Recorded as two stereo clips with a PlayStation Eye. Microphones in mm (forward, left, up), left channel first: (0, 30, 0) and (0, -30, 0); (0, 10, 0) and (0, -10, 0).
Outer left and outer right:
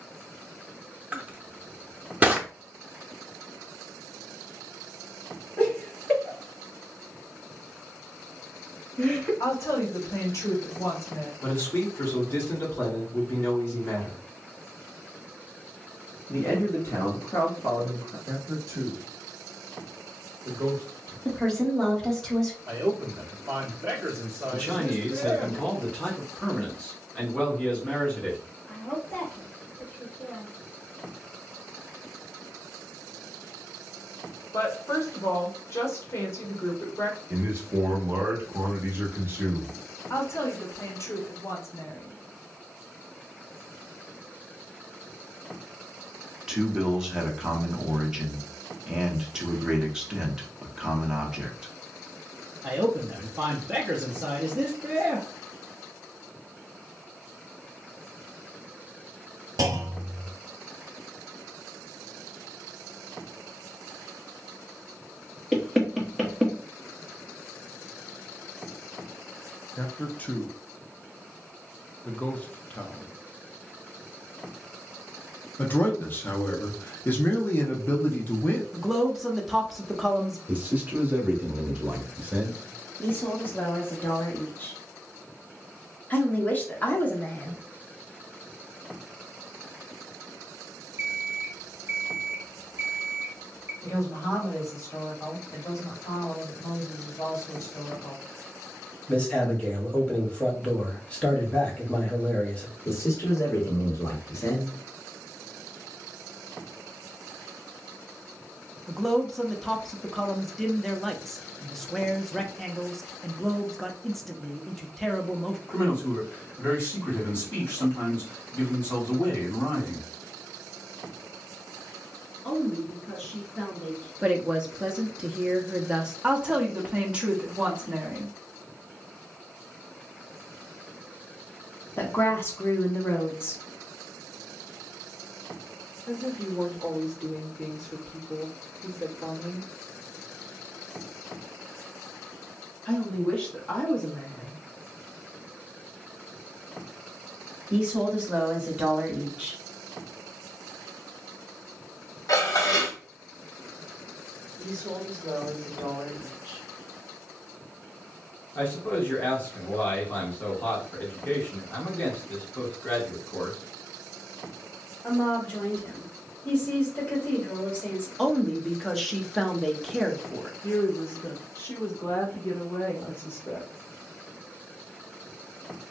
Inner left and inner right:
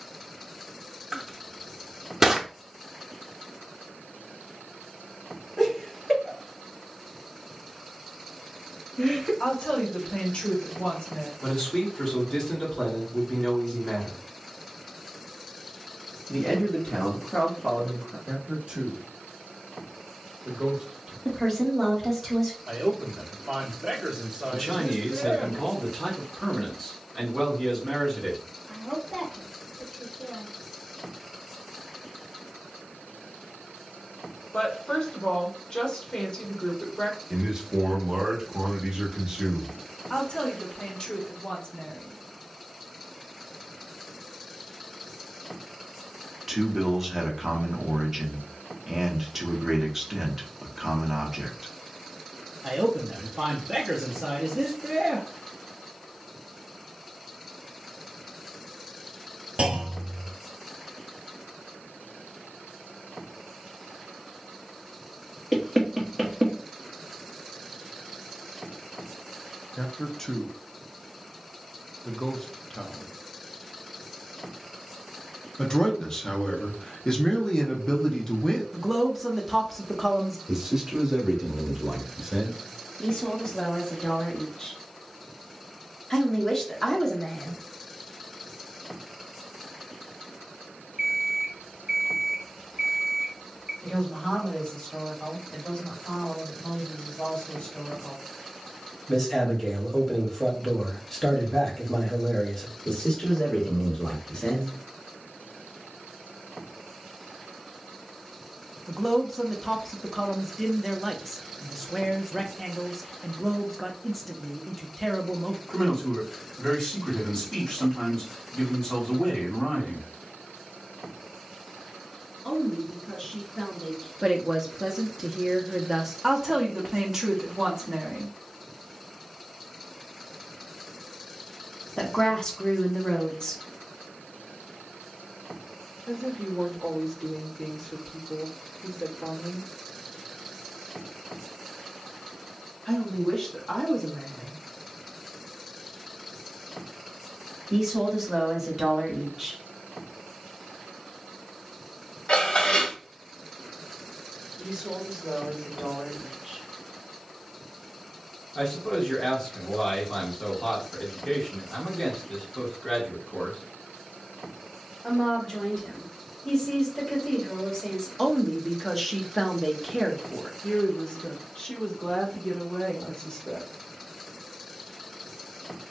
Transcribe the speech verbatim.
I'll tell you the plain truth at once, man. But a sweep for so distant a planet would be no easy matter. When he entered the town, the crowd followed him after two. The ghost. The person loved us to us. I opened them and find beggars inside. The Chinese have been called the type of permanence, and well, he has merited it. I hope that is the truth here. But first of all, just fancy the group at breakfast. In this form, large quantities are consumed. I'll tell you the plain truth at once, Mary. Two bills had a common origin, and to a great extent, a common object. I open them and find beggars inside. Is this fair? Chapter two. The Ghost Town. Adroitness, however, is merely an ability to win. The globes on the tops of the columns. His sister is everything in his life, he said. We sold as low as a dollar each. I only wish that I was a man. Because Muhammad is historical, it does not follow that Moses is also historical. Miss Abigail, opening the front door, started back at my hilarious. His sister is everything in his life, he said. The globes on the tops of the columns dimmed their lights, and the squares, rectangles, and globes got instantly into terrible motion. Criminals who are very secretive in speech sometimes give themselves away in writing. Only because she found a... But it was pleasant to hear her thus. I'll tell you the plain truth at once, Mary. That grass grew in the roads. As if you weren't always doing things for people, he said fondly. I only wish that I was a man. He sold as low as a dollar each. He sold as low as a dollar each. I suppose you're asking why, if I'm so hot for education, I'm against this postgraduate course. A mob joined him. He seized the Cathedral of Saints only because she found they cared for it. Dear Elizabeth, she was glad to get away, I suspect.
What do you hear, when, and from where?
1.1 s crushing: 25° right (ahead or behind), 0.6 m
5.6 s laughter: 20° left (ahead or behind), 1.3 m
9.4 s a woman speaking: 55° left (ahead or behind), 0.9 m
11.4 s a man speaking: 35° left (ahead or behind), 1.8 m
16.3 s a man speaking: 40° left (ahead or behind), 1.3 m
18.3 s a man speaking: 45° right (ahead or behind), 0.8 m
21.2 s a woman speaking: 5° left (ahead or behind), 1.1 m
22.7 s a man speaking: 40° right (ahead or behind), 0.9 m
24.5 s a man speaking: 15° left (ahead or behind), 1.4 m
28.7 s a woman speaking: 15° left (ahead or behind), 1.5 m
34.5 s a woman speaking: 45° left (ahead or behind), 0.9 m
37.3 s a man speaking: 35° right (ahead or behind), 0.8 m
40.1 s a woman speaking: 50° left (ahead or behind), 0.8 m
46.5 s a man speaking: 10° right (ahead or behind), 0.8 m
52.6 s a man speaking: 20° right (ahead or behind), 0.8 m
59.6 s a clunk: 85° right, 0.7 m
65.5 s knocking: centre (ahead or behind), 0.9 m
69.8 s a man speaking: 25° left (ahead or behind), 0.5 m
75.6 s a man speaking: 30° left (ahead or behind), 0.6 m
78.7 s a man speaking: 5° right (ahead or behind), 0.6 m
80.5 s a man speaking: 25° right (ahead or behind), 0.9 m
83.0 s a woman speaking: 30° left (ahead or behind), 1.1 m
86.1 s a woman speaking: 25° left (ahead or behind), 0.7 m
91.0 s an alarm clock: 45° right (ahead or behind), 1.1 m
93.8 s a woman speaking: 55° left (ahead or behind), 1.5 m
99.1 s a man speaking: 20° left (ahead or behind), 1.0 m
102.8 s a man speaking: 45° left (ahead or behind), 1.4 m
108.9 s a man speaking: 5° left (ahead or behind), 0.5 m
115.7 s a man speaking: 35° left (ahead or behind), 1.8 m
122.4 s a woman speaking: 10° left (ahead or behind), 1.7 m
124.2 s a woman speaking: 15° right (ahead or behind), 0.5 m
126.2 s a woman speaking: 20° right (ahead or behind), 0.8 m
132.0 s a woman speaking: 40° left (ahead or behind), 0.6 m
136.1 s a woman speaking: centre (ahead or behind), 1.2 m
142.8 s a woman speaking: 15° left (ahead or behind), 0.9 m
147.7 s a woman speaking: 25° right (ahead or behind), 1.2 m
152.3 s dishes clattering: 70° left (ahead or behind), 1.0 m
154.6 s a woman speaking: 40° right (ahead or behind), 1.2 m
158.6 s a man speaking: 25° left (ahead or behind), 1.1 m
165.0 s a woman speaking: 25° left (ahead or behind), 1.7 m
168.2 s a woman speaking: centre (ahead or behind), 0.6 m
170.6 s a woman speaking: 40° left (ahead or behind), 1.0 m